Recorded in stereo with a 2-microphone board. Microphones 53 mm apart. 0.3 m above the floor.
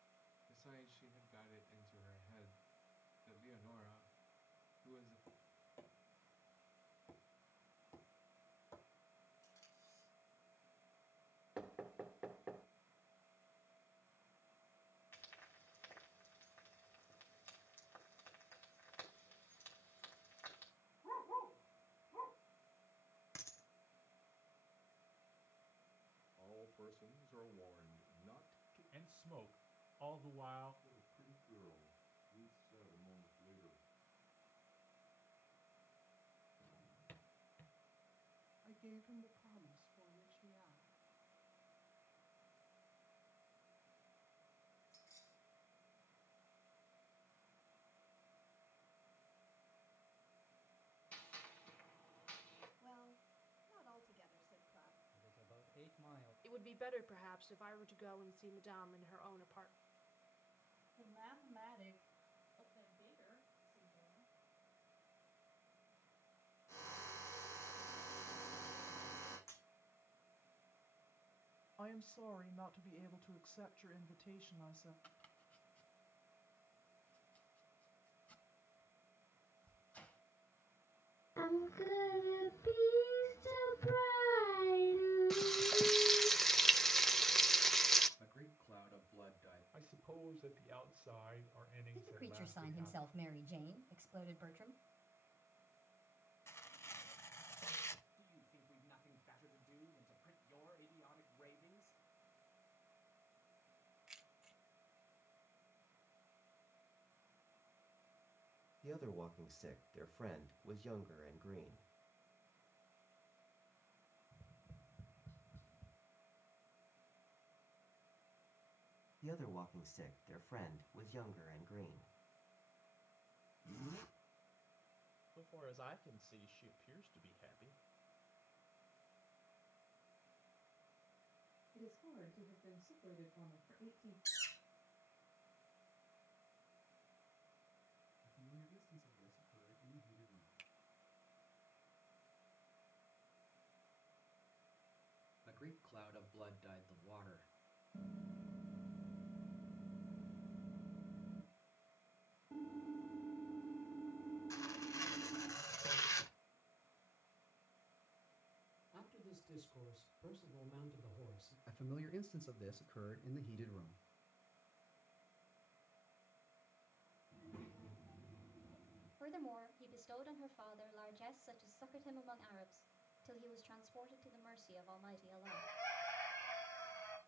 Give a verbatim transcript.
Besides, she had got it into her head that Leonora, who was All persons are warned not to and smoke, all the while. What a pretty girl, Ruth said a moment later. I gave him the promise for which he asked. Well, not altogether, said Pratt. It is about eight miles. It would be better, perhaps, if I were to go and see Madame in her own apartment. The mathematics of that bigger, said Dora. I am sorry not to be able to accept your invitation, I said. I'm gonna be surprised. A great cloud of blood died. I suppose that the outside are innings. Did the creature sign himself Mary Jane? Exploded Bertram. Do you think we've nothing better to do than to print your idiotic ravings? The other walking stick, their friend, was younger and green. The other walking stick, their friend, was younger and green. So far as I can see, she appears to be happy. It is hard to have been separated from her for eighteen. A familiar instance of this occurred in the heated room. A great cloud of blood dyed the water. After this discourse, Percival mounted the horse. A familiar instance of this occurred in the heated room. Furthermore, he bestowed on her father largesse such as succoured him among Arabs, till he was transported to the mercy of Almighty Allah.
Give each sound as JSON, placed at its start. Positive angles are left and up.
{"t": 0.5, "sound": "a man speaking", "side_deg": 5, "distance_m": 2.0}
{"t": 5.3, "sound": "tapping", "side_deg": 55, "distance_m": 1.5}
{"t": 9.4, "sound": "tape being pulled", "side_deg": 90, "distance_m": 6.5}
{"t": 11.6, "sound": "knocking", "side_deg": -20, "distance_m": 0.8}
{"t": 15.1, "sound": "frying", "side_deg": 45, "distance_m": 3.0}
{"t": 21.0, "sound": "a dog barking", "side_deg": 75, "distance_m": 5.0}
{"t": 23.4, "sound": "a dropped coin", "side_deg": 65, "distance_m": 0.9}
{"t": 26.4, "sound": "a man speaking", "side_deg": 15, "distance_m": 1.6}
{"t": 28.9, "sound": "a man speaking", "side_deg": -30, "distance_m": 1.5}
{"t": 30.8, "sound": "a man speaking", "side_deg": 70, "distance_m": 8.0}
{"t": 36.6, "sound": "a drawer", "side_deg": 40, "distance_m": 0.8}
{"t": 38.6, "sound": "a woman speaking", "side_deg": -25, "distance_m": 1.0}
{"t": 44.9, "sound": "keys jangling", "side_deg": 75, "distance_m": 7.5}
{"t": 51.1, "sound": "a gunshot", "side_deg": 25, "distance_m": 3.0}
{"t": 52.8, "sound": "a woman speaking", "side_deg": 15, "distance_m": 1.7}
{"t": 55.1, "sound": "a man speaking", "side_deg": 35, "distance_m": 1.1}
{"t": 56.4, "sound": "a woman speaking", "side_deg": 20, "distance_m": 0.9}
{"t": 61.0, "sound": "a woman speaking", "side_deg": -20, "distance_m": 2.5}
{"t": 62.7, "sound": "a woman speaking", "side_deg": 75, "distance_m": 5.0}
{"t": 66.7, "sound": "a drill", "side_deg": 70, "distance_m": 4.5}
{"t": 69.5, "sound": "breaking glass", "side_deg": 60, "distance_m": 7.0}
{"t": 71.8, "sound": "a woman speaking", "side_deg": 25, "distance_m": 1.1}
{"t": 75.0, "sound": "chopping", "side_deg": 30, "distance_m": 1.1}
{"t": 79.7, "sound": "a squeak", "side_deg": -15, "distance_m": 3.0}
{"t": 81.4, "sound": "singing", "side_deg": 65, "distance_m": 0.5}
{"t": 85.3, "sound": "frying", "side_deg": 5, "distance_m": 0.6}
{"t": 88.2, "sound": "a man speaking", "side_deg": 45, "distance_m": 4.5}
{"t": 89.7, "sound": "a man speaking", "side_deg": -25, "distance_m": 1.4}
{"t": 91.9, "sound": "a woman speaking", "side_deg": -45, "distance_m": 1.3}
{"t": 96.5, "sound": "tearing paper", "side_deg": 55, "distance_m": 0.5}
{"t": 98.2, "sound": "a man speaking", "side_deg": 70, "distance_m": 3.0}
{"t": 104.1, "sound": "keys jangling", "side_deg": -10, "distance_m": 0.7}
{"t": 108.8, "sound": "a man speaking", "side_deg": 0, "distance_m": 1.0}
{"t": 114.3, "sound": "tapping", "side_deg": 40, "distance_m": 0.6}
{"t": 119.2, "sound": "a man speaking", "side_deg": 55, "distance_m": 1.8}
{"t": 123.7, "sound": "a zipper", "side_deg": 60, "distance_m": 2.5}
{"t": 125.4, "sound": "a woman speaking", "side_deg": 15, "distance_m": 0.9}
{"t": 131.7, "sound": "a woman speaking", "side_deg": 55, "distance_m": 5.5}
{"t": 134.2, "sound": "a bird", "side_deg": 70, "distance_m": 0.9}
{"t": 138.2, "sound": "a man speaking", "side_deg": 75, "distance_m": 5.5}
{"t": 140.6, "sound": "a finger snap", "side_deg": -20, "distance_m": 0.6}
{"t": 145.4, "sound": "a man speaking", "side_deg": -5, "distance_m": 2.5}
{"t": 147.9, "sound": "typing on a keyboard", "side_deg": 20, "distance_m": 3.5}
{"t": 154.5, "sound": "tearing paper", "side_deg": 85, "distance_m": 0.7}
{"t": 158.9, "sound": "a man speaking", "side_deg": -5, "distance_m": 3.0}
{"t": 161.7, "sound": "a man speaking", "side_deg": 20, "distance_m": 0.9}
{"t": 167.3, "sound": "a child speaking", "side_deg": 35, "distance_m": 2.5}
{"t": 169.2, "sound": "a woman speaking", "side_deg": -10, "distance_m": 2.0}
{"t": 175.4, "sound": "a bird", "side_deg": 75, "distance_m": 2.5}